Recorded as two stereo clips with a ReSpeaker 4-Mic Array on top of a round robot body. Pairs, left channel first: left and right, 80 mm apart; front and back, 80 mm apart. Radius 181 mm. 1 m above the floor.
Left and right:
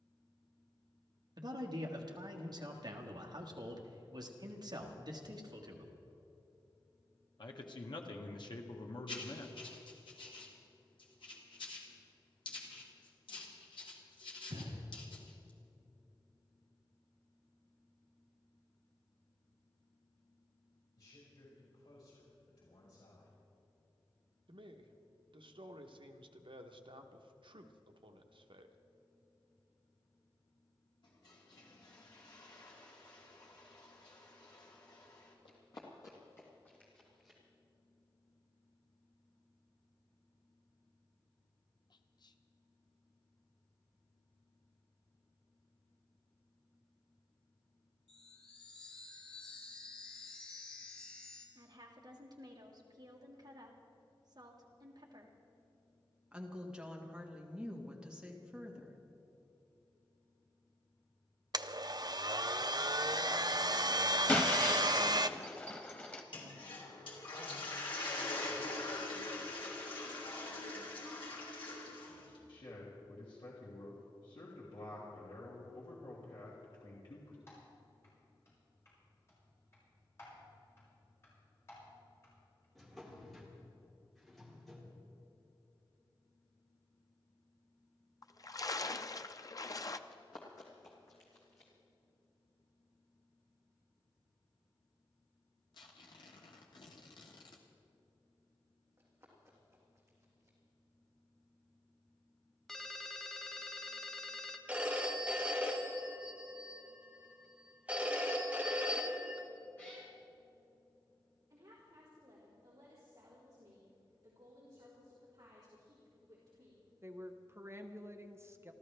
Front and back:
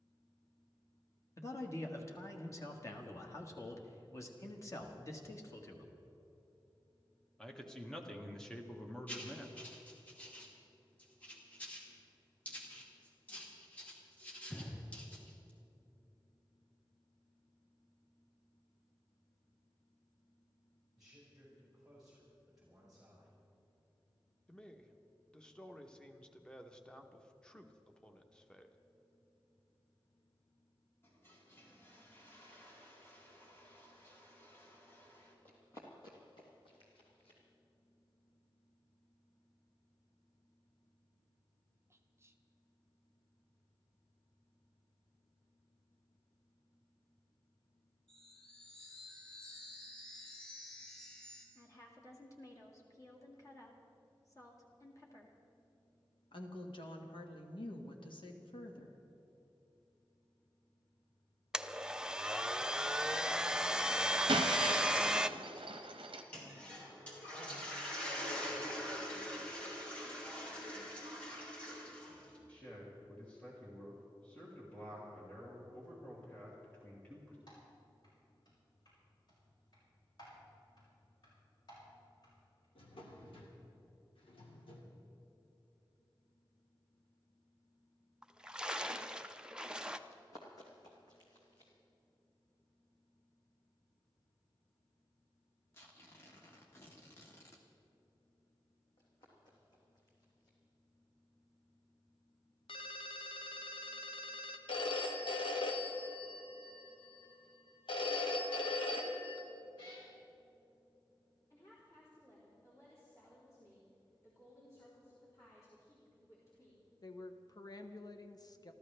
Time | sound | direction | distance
1.4 | a man speaking | 55° right | 1.6 m
7.4 | a man speaking | 80° left | 1.7 m
9.1 | writing | 75° left | 2 m
14.5 | breathing | 75° right | 5.5 m
21.0 | a man speaking | 95° left | 5.5 m
24.5 | a man speaking | 80° right | 1.0 m
31.0 | a toilet flushing | 60° left | 3.5 m
35.5 | running footsteps | 70° left | 2 m
41.9 | whispering | 120° left | 0.9 m
48.1 | a chime | 80° left | 1.4 m
51.5 | a woman speaking | 50° right | 2 m
56.3 | a woman speaking | 10° right | 1.8 m
61.5 | a blender | 100° right | 0.6 m
64.3 | breaking glass | 160° left | 0.8 m
66.3 | a toilet flushing | 75° left | 3.5 m
72.5 | a man speaking | 70° left | 3 m
77.5 | typing on a keyboard | 35° left | 7 m
82.8 | a drawer | 5° left | 2.5 m
88.2 | a splash | 105° left | 0.8 m
90.1 | running footsteps | 55° left | 1.6 m
95.7 | tearing paper | 60° left | 1.0 m
99.0 | running footsteps | 25° right | 4 m
102.7 | a ringtone | 5° left | 0.9 m
104.7 | a phone ringing | 15° right | 1.4 m
109.8 | a cat meowing | 15° left | 4 m
111.5 | a woman speaking | 50° right | 3.5 m
117.0 | a woman speaking | 35° right | 1.1 m